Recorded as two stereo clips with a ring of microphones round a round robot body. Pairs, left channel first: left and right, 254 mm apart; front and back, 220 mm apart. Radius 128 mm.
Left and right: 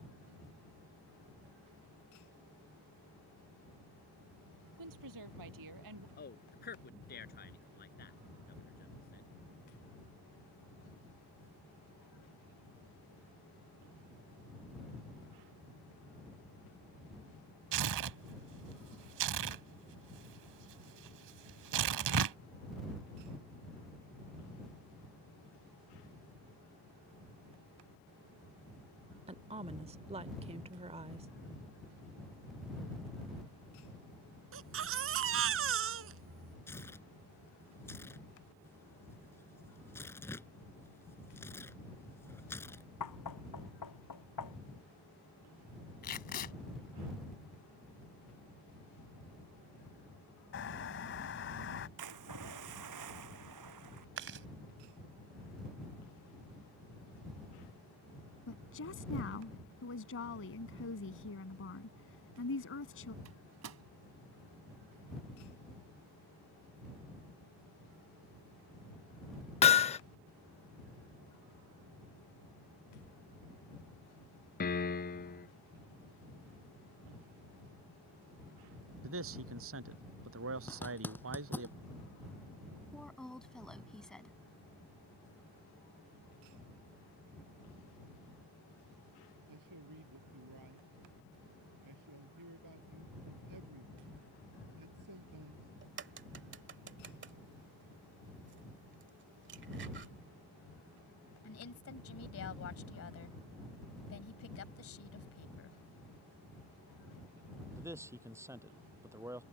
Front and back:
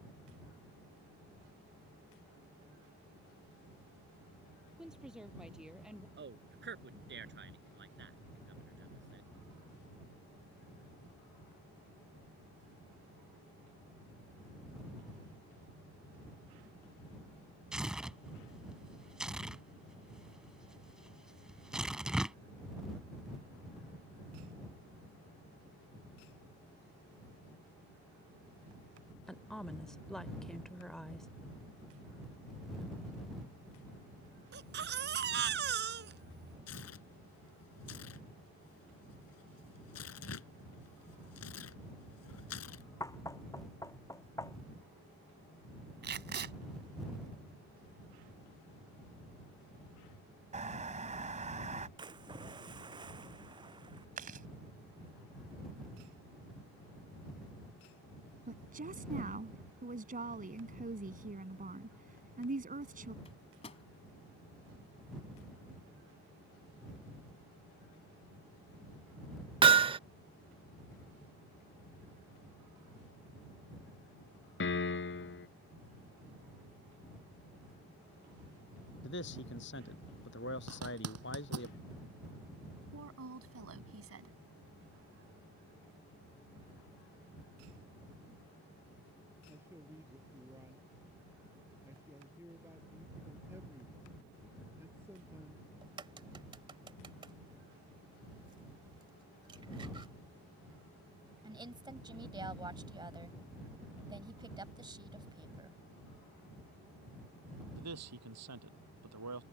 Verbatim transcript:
Quince Preserve, my dear, and... Oh, Kirk wouldn't dare try anything like that, Governor General said. An ominous light came to her eyes. Just now, it was jolly and cozy here in the barn, and these earth children... To this he consented, but the Royal Society wisely... Poor old fellow, he said. Instant, Jimmy Dale watched the other. Then he picked up the sheet of paper. To this he consented, but the Royal...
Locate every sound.
4.8 s a woman speaking: 90° right
6.2 s a man speaking: 145° left
17.7 s tearing paper: 90° right
29.3 s a woman speaking: 85° right
34.5 s a baby crying: 130° right
36.7 s tearing paper: 10° left
43.0 s knocking: 75° left
46.0 s tape being pulled: 145° left
50.5 s a bird: 125° left
52.0 s a splash: 105° right
54.2 s chewing: 125° right
58.5 s a woman speaking: 130° left
63.2 s a microwave: 65° right
69.6 s hammering: 135° left
74.6 s a piano: 35° left
79.0 s a man speaking: 50° right
80.7 s a zipper: 175° left
82.9 s a woman speaking: 175° left
89.5 s a man speaking: 100° right
95.8 s a crack: 115° right
101.4 s a woman speaking: 115° left
107.8 s a man speaking: 170° right